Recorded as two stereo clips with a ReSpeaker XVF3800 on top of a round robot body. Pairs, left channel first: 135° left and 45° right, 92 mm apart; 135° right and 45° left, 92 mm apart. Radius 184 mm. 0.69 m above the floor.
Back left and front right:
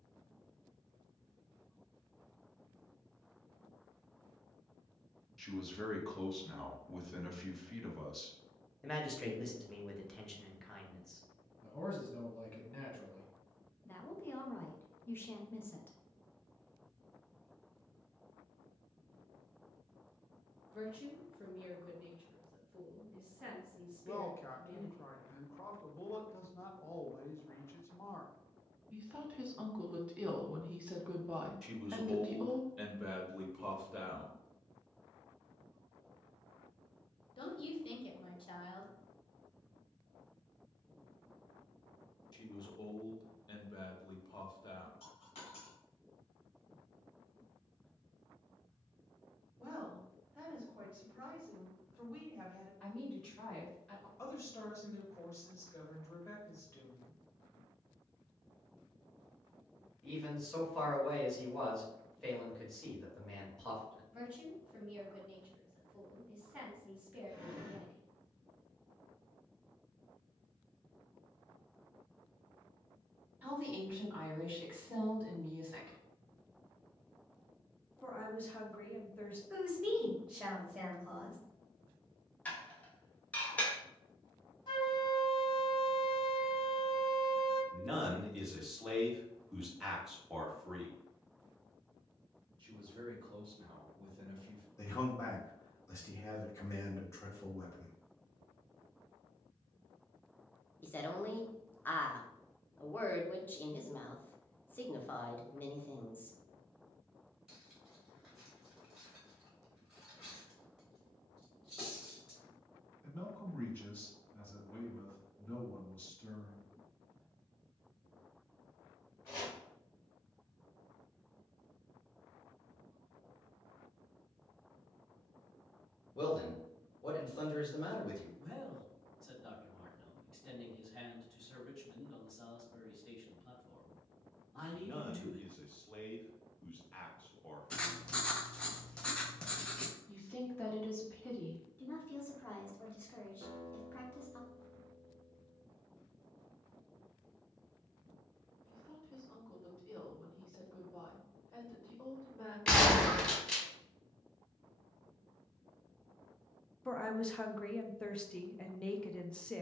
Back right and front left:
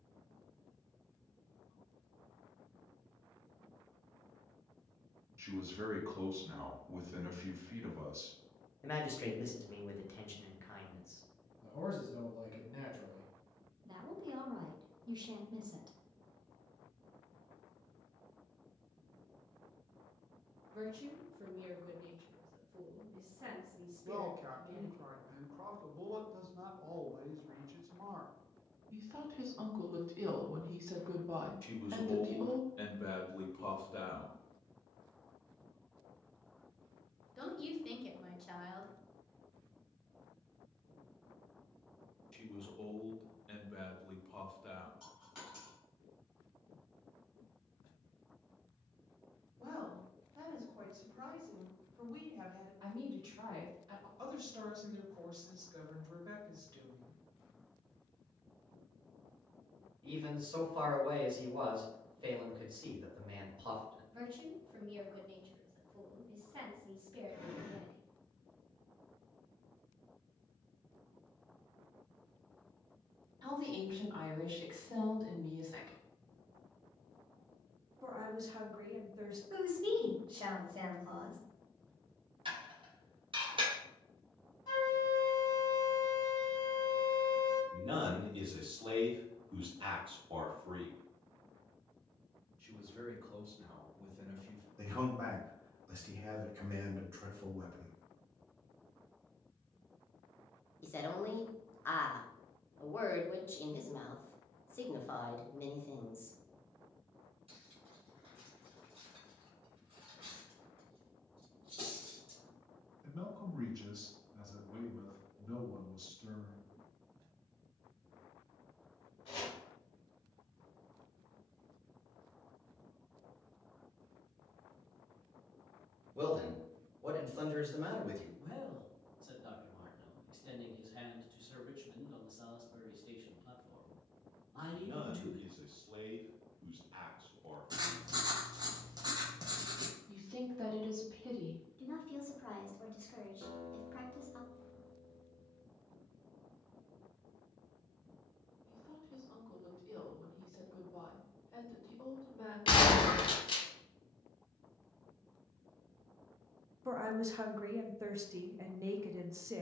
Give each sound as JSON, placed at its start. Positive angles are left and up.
{"t": 5.4, "sound": "a man speaking", "azimuth_deg": 50, "distance_m": 1.0}
{"t": 8.8, "sound": "a man speaking", "azimuth_deg": -145, "distance_m": 0.9}
{"t": 11.6, "sound": "a man speaking", "azimuth_deg": -160, "distance_m": 1.3}
{"t": 13.8, "sound": "a woman speaking", "azimuth_deg": 75, "distance_m": 0.6}
{"t": 20.7, "sound": "a woman speaking", "azimuth_deg": 30, "distance_m": 0.9}
{"t": 24.1, "sound": "a man speaking", "azimuth_deg": 80, "distance_m": 0.6}
{"t": 28.9, "sound": "a woman speaking", "azimuth_deg": 20, "distance_m": 0.8}
{"t": 31.6, "sound": "a man speaking", "azimuth_deg": -125, "distance_m": 0.9}
{"t": 37.4, "sound": "a woman speaking", "azimuth_deg": 140, "distance_m": 0.8}
{"t": 42.3, "sound": "a man speaking", "azimuth_deg": 145, "distance_m": 0.8}
{"t": 45.0, "sound": "a dropped coin", "azimuth_deg": 130, "distance_m": 0.9}
{"t": 49.6, "sound": "a woman speaking", "azimuth_deg": 30, "distance_m": 1.6}
{"t": 52.8, "sound": "a woman speaking", "azimuth_deg": 50, "distance_m": 1.3}
{"t": 54.2, "sound": "a woman speaking", "azimuth_deg": 80, "distance_m": 1.2}
{"t": 60.0, "sound": "a man speaking", "azimuth_deg": 50, "distance_m": 1.3}
{"t": 64.1, "sound": "a woman speaking", "azimuth_deg": 30, "distance_m": 1.6}
{"t": 67.3, "sound": "a drawer", "azimuth_deg": 30, "distance_m": 1.4}
{"t": 73.4, "sound": "a woman speaking", "azimuth_deg": 25, "distance_m": 1.6}
{"t": 78.0, "sound": "a woman speaking", "azimuth_deg": 70, "distance_m": 1.1}
{"t": 79.5, "sound": "a woman speaking", "azimuth_deg": 35, "distance_m": 1.5}
{"t": 82.5, "sound": "dishes clattering", "azimuth_deg": 60, "distance_m": 0.7}
{"t": 84.7, "sound": "a flute", "azimuth_deg": 180, "distance_m": 0.8}
{"t": 87.7, "sound": "a man speaking", "azimuth_deg": 40, "distance_m": 1.0}
{"t": 92.6, "sound": "a man speaking", "azimuth_deg": -20, "distance_m": 1.1}
{"t": 94.8, "sound": "a man speaking", "azimuth_deg": 95, "distance_m": 1.0}
{"t": 100.8, "sound": "a woman speaking", "azimuth_deg": -175, "distance_m": 0.7}
{"t": 107.5, "sound": "cutlery clinking", "azimuth_deg": 40, "distance_m": 1.3}
{"t": 113.0, "sound": "a man speaking", "azimuth_deg": 70, "distance_m": 1.5}
{"t": 119.2, "sound": "chopping", "azimuth_deg": -160, "distance_m": 0.7}
{"t": 126.2, "sound": "a man speaking", "azimuth_deg": 100, "distance_m": 1.1}
{"t": 128.4, "sound": "a man speaking", "azimuth_deg": 50, "distance_m": 1.5}
{"t": 134.7, "sound": "a man speaking", "azimuth_deg": 65, "distance_m": 0.8}
{"t": 137.7, "sound": "writing", "azimuth_deg": 60, "distance_m": 0.6}
{"t": 140.1, "sound": "a woman speaking", "azimuth_deg": 70, "distance_m": 1.3}
{"t": 141.8, "sound": "a woman speaking", "azimuth_deg": 175, "distance_m": 0.9}
{"t": 143.4, "sound": "a guitar", "azimuth_deg": -5, "distance_m": 1.2}
{"t": 148.7, "sound": "a woman speaking", "azimuth_deg": -170, "distance_m": 1.1}
{"t": 152.7, "sound": "a gunshot", "azimuth_deg": -145, "distance_m": 0.8}
{"t": 156.8, "sound": "a woman speaking", "azimuth_deg": 65, "distance_m": 0.5}